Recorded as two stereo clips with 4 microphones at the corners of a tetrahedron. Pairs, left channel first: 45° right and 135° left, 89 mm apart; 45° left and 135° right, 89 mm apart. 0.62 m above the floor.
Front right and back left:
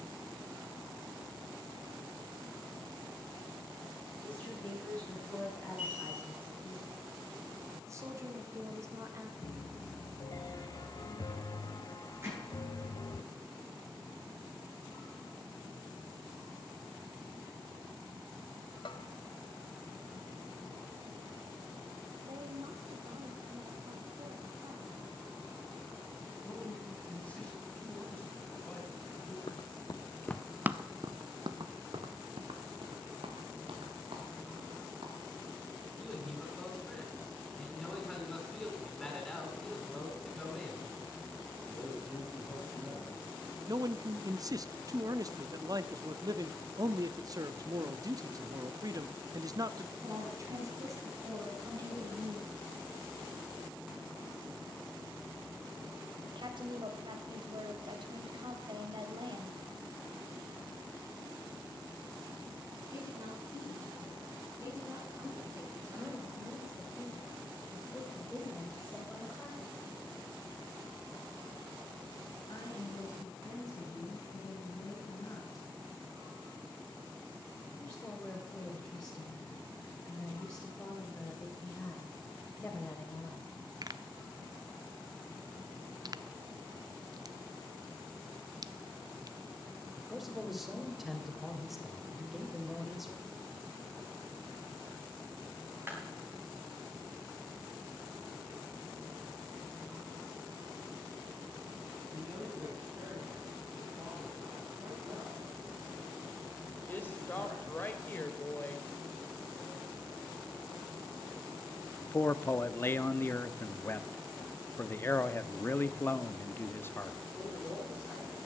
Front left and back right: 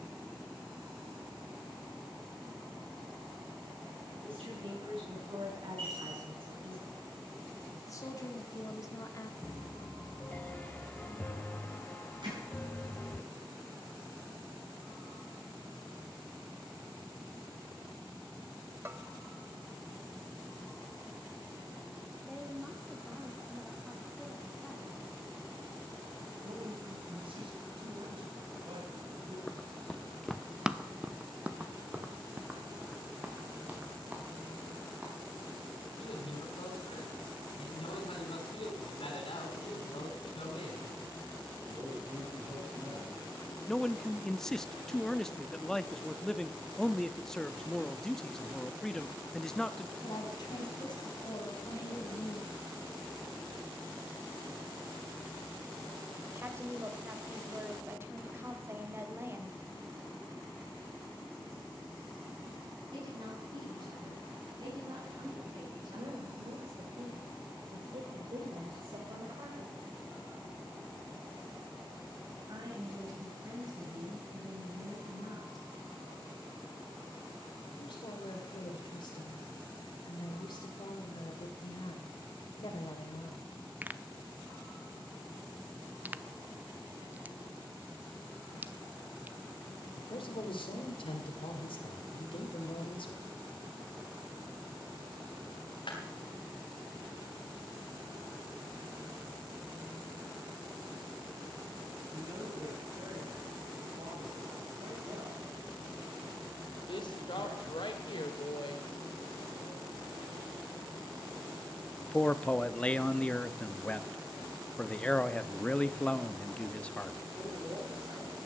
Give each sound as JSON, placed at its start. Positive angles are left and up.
{"t": 4.2, "sound": "a woman speaking", "azimuth_deg": -120, "distance_m": 7.5}
{"t": 5.8, "sound": "a chime", "azimuth_deg": -155, "distance_m": 9.5}
{"t": 7.9, "sound": "a woman speaking", "azimuth_deg": 90, "distance_m": 1.6}
{"t": 9.4, "sound": "a piano", "azimuth_deg": -15, "distance_m": 0.6}
{"t": 12.2, "sound": "hammering", "azimuth_deg": -160, "distance_m": 8.0}
{"t": 18.9, "sound": "a bell", "azimuth_deg": -70, "distance_m": 1.0}
{"t": 22.2, "sound": "a woman speaking", "azimuth_deg": 135, "distance_m": 1.9}
{"t": 26.4, "sound": "a man speaking", "azimuth_deg": -120, "distance_m": 3.5}
{"t": 29.5, "sound": "running footsteps", "azimuth_deg": -30, "distance_m": 1.1}
{"t": 36.0, "sound": "a man speaking", "azimuth_deg": 45, "distance_m": 5.0}
{"t": 41.7, "sound": "a man speaking", "azimuth_deg": -160, "distance_m": 7.0}
{"t": 43.7, "sound": "a man speaking", "azimuth_deg": 130, "distance_m": 0.7}
{"t": 50.0, "sound": "a woman speaking", "azimuth_deg": 85, "distance_m": 4.5}
{"t": 56.2, "sound": "a woman speaking", "azimuth_deg": 165, "distance_m": 2.5}
{"t": 62.9, "sound": "a woman speaking", "azimuth_deg": -170, "distance_m": 8.0}
{"t": 66.0, "sound": "a woman speaking", "azimuth_deg": -135, "distance_m": 3.5}
{"t": 72.5, "sound": "a woman speaking", "azimuth_deg": -95, "distance_m": 8.0}
{"t": 77.8, "sound": "a woman speaking", "azimuth_deg": 30, "distance_m": 2.5}
{"t": 83.8, "sound": "a pop", "azimuth_deg": 160, "distance_m": 0.6}
{"t": 90.0, "sound": "a man speaking", "azimuth_deg": 45, "distance_m": 2.5}
{"t": 95.9, "sound": "a clap", "azimuth_deg": 70, "distance_m": 4.0}
{"t": 102.1, "sound": "a man speaking", "azimuth_deg": -155, "distance_m": 5.5}
{"t": 106.9, "sound": "a woman speaking", "azimuth_deg": 25, "distance_m": 2.0}
{"t": 112.0, "sound": "a man speaking", "azimuth_deg": -20, "distance_m": 0.7}
{"t": 117.4, "sound": "a man speaking", "azimuth_deg": -155, "distance_m": 9.5}